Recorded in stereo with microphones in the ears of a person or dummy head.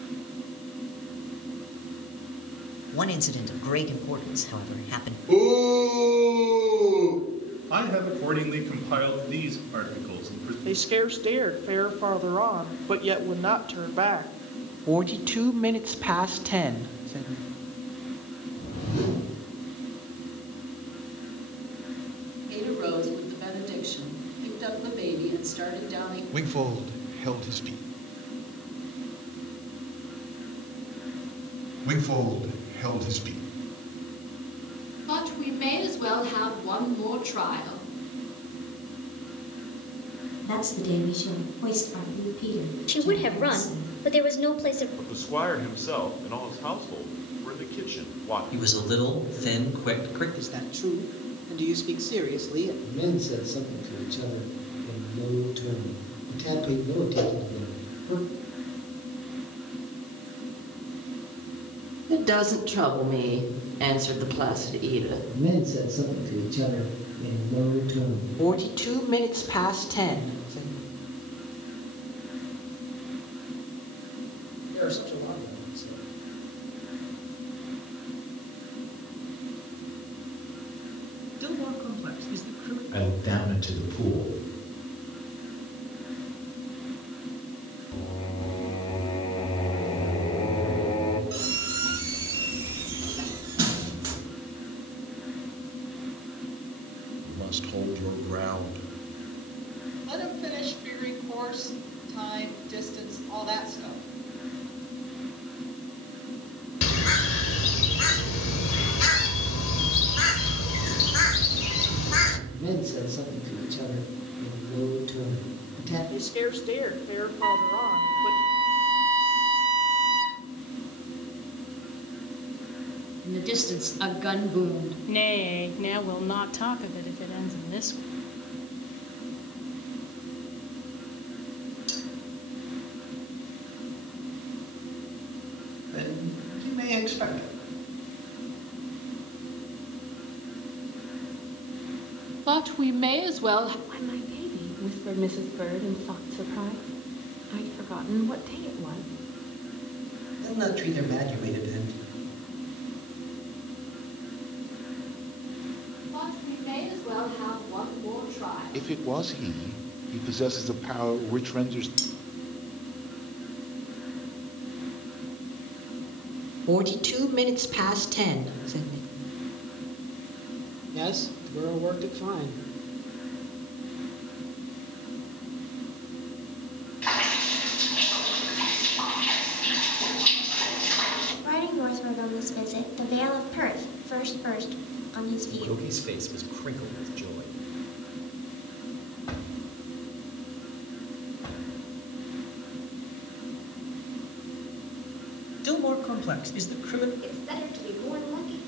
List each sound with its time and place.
2.9 s a man speaking: 75° left (ahead or behind), 0.9 m
5.3 s a shout: 5° right (ahead or behind), 5 m
7.7 s a man speaking: 60° right (ahead or behind), 1.7 m
10.7 s a woman speaking: 30° right (ahead or behind), 0.5 m
14.9 s a woman speaking: 10° right (ahead or behind), 0.5 m
18.6 s a whoosh: 50° left (ahead or behind), 4.5 m
22.5 s a woman speaking: 55° right (ahead or behind), 2.5 m
26.3 s a man speaking: 35° right (ahead or behind), 0.7 m
31.9 s a man speaking: 60° right (ahead or behind), 1.7 m
35.1 s a woman speaking: 55° left (ahead or behind), 4 m
40.5 s a woman speaking: 85° left, 2 m
42.9 s a woman speaking: 50° left (ahead or behind), 0.9 m
45.0 s a man speaking: 10° left (ahead or behind), 1.3 m
48.5 s a man speaking: 75° left (ahead or behind), 2.5 m
50.4 s a man speaking: 20° right (ahead or behind), 1.0 m
52.8 s a man speaking: 35° left (ahead or behind), 5.5 m
57.1 s a whoosh: 45° left (ahead or behind), 3 m
62.1 s a woman speaking: 50° right (ahead or behind), 1.1 m
65.3 s a man speaking: 20° right (ahead or behind), 2.5 m
68.4 s a woman speaking: 20° left (ahead or behind), 1.3 m
74.7 s a man speaking: 75° left (ahead or behind), 6 m
81.4 s a man speaking: 15° right (ahead or behind), 2 m
82.9 s a man speaking: 20° left (ahead or behind), 5.5 m
87.9 s singing: 20° left (ahead or behind), 0.8 m
91.3 s a squeak: 20° right (ahead or behind), 1.1 m
97.2 s a man speaking: 65° right (ahead or behind), 1.3 m
100.0 s a woman speaking: centre (ahead or behind), 3.5 m
106.8 s a bird: 75° left (ahead or behind), 1.0 m
112.5 s a man speaking: 15° left (ahead or behind), 3.5 m
116.1 s a woman speaking: 25° left (ahead or behind), 0.9 m
117.4 s a trumpet: 30° right (ahead or behind), 5.5 m
123.2 s a woman speaking: centre (ahead or behind), 2 m
125.1 s a woman speaking: 40° left (ahead or behind), 0.6 m
131.9 s cutlery clinking: 25° left (ahead or behind), 1.6 m
135.9 s a man speaking: 35° right (ahead or behind), 3 m
142.5 s a woman speaking: 30° right (ahead or behind), 0.7 m
143.9 s a woman speaking: 10° right (ahead or behind), 1.4 m
150.4 s a man speaking: 65° right (ahead or behind), 2.5 m
156.1 s a woman speaking: 15° left (ahead or behind), 5.5 m
158.7 s a man speaking: centre (ahead or behind), 0.6 m
162.0 s cutlery clinking: 40° left (ahead or behind), 1.0 m
166.7 s a woman speaking: 55° right (ahead or behind), 1.2 m
170.9 s a man speaking: 25° right (ahead or behind), 0.7 m
177.0 s dripping: 10° left (ahead or behind), 2 m
181.4 s a woman speaking: 85° left, 1.8 m
185.5 s a man speaking: 55° right (ahead or behind), 1.4 m
189.3 s a drawer: 20° left (ahead or behind), 3 m
195.6 s a man speaking: 60° left (ahead or behind), 1.1 m
197.2 s a woman speaking: centre (ahead or behind), 5.5 m